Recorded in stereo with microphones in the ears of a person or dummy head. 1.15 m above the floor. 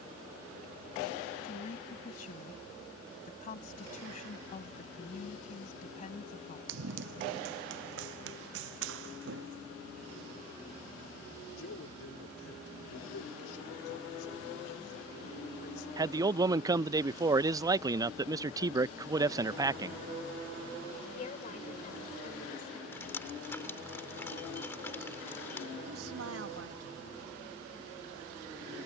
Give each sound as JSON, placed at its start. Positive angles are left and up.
{"t": 1.4, "sound": "a woman speaking", "side_deg": 50}
{"t": 6.7, "sound": "running footsteps", "side_deg": -70}
{"t": 11.6, "sound": "a man speaking", "side_deg": 80}
{"t": 16.0, "sound": "a man speaking", "side_deg": -15}
{"t": 21.1, "sound": "a woman speaking", "side_deg": 50}
{"t": 22.9, "sound": "dripping", "side_deg": 20}
{"t": 25.8, "sound": "a woman speaking", "side_deg": -75}